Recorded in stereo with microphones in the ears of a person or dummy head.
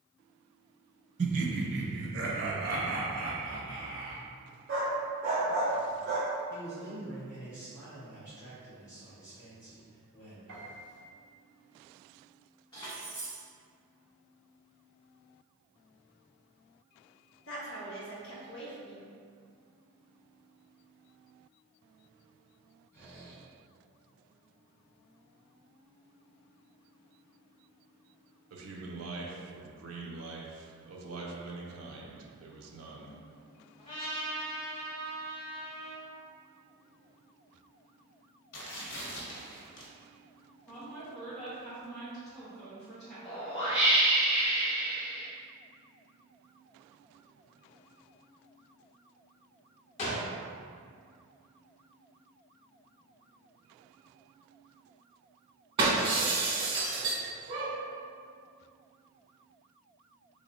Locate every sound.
1.2 s laughter: 40° right (ahead or behind), 0.7 m; by 4.2 s 75° right (ahead or behind), 1.7 m
4.7 s a dog barking: 50° right (ahead or behind), 1.2 m
6.5 s a man speaking: 20° left (ahead or behind), 1.8 m
10.5 s a piano: 80° right, 1.8 m
12.7 s keys jangling: 25° left (ahead or behind), 1.2 m
17.5 s a woman speaking: 55° left (ahead or behind), 0.8 m
22.9 s a squeak: 10° left (ahead or behind), 1.6 m
28.5 s a man speaking: 80° right, 0.6 m
33.8 s a trumpet: 40° left (ahead or behind), 1.0 m
38.5 s tearing paper: 55° left (ahead or behind), 0.9 m
40.7 s a woman speaking: centre (ahead or behind), 1.4 m
43.2 s a whoosh: 25° left (ahead or behind), 0.7 m
50.0 s a gunshot: 40° left (ahead or behind), 0.7 m
55.8 s breaking glass: 25° right (ahead or behind), 1.0 m